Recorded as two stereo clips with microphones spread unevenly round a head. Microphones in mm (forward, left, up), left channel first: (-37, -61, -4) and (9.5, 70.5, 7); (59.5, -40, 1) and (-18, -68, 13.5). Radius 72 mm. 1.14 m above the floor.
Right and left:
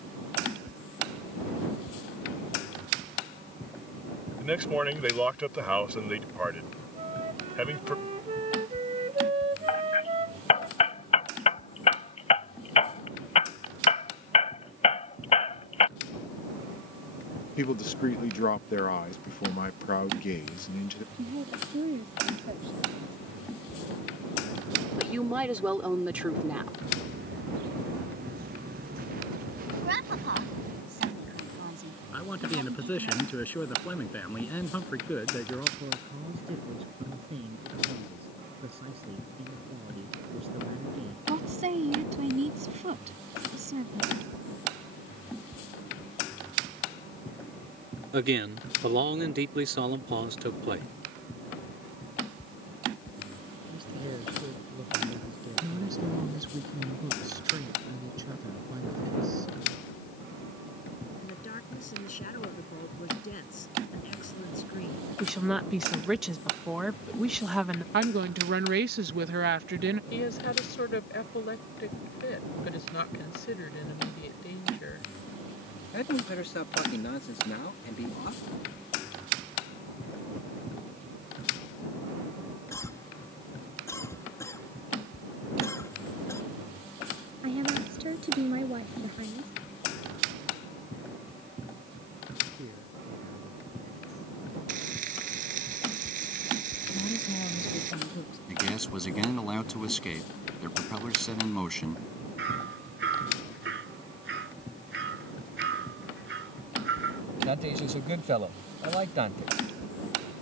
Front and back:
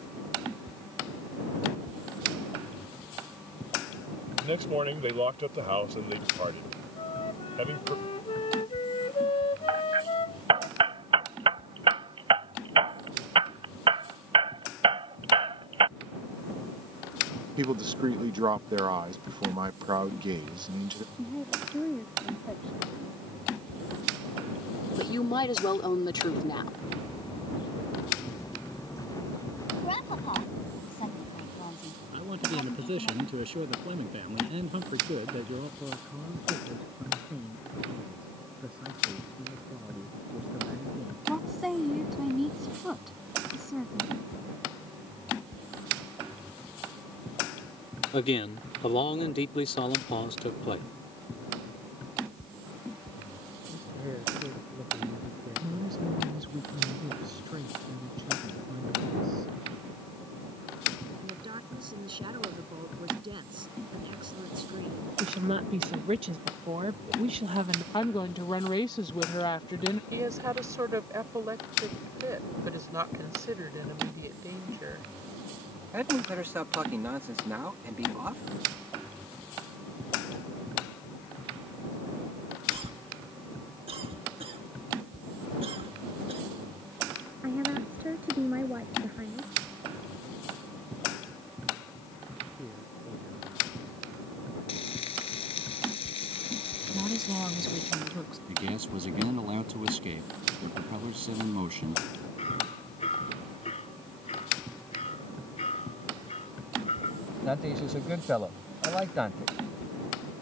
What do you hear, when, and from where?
4.4 s a man speaking: 150° left
7.0 s a flute: 20° left
9.7 s hammering: 155° right
17.6 s a man speaking: 135° right
21.1 s a woman speaking: 105° left
25.0 s a woman speaking: 10° right
26.8 s footsteps: 85° left; by 30.8 s 95° left
29.8 s a woman speaking: 70° left
32.1 s a man speaking: 175° left
35.8 s a man speaking: 120° left
41.3 s a woman speaking: 110° left
48.1 s a man speaking: 40° left
53.7 s a man speaking: 125° left
55.6 s a woman speaking: 135° left
61.2 s a woman speaking: 140° right
65.2 s a woman speaking: 160° left
67.9 s a woman speaking: 80° left
70.1 s a woman speaking: 110° right
75.9 s a man speaking: 95° right
82.7 s a cough: straight behind
87.4 s a woman speaking: 120° left
92.6 s a man speaking: 110° left
94.7 s frying: 35° left
96.9 s a woman speaking: 70° right
98.5 s a man speaking: 165° left
102.4 s hammering: 60° left
107.5 s a man speaking: 115° left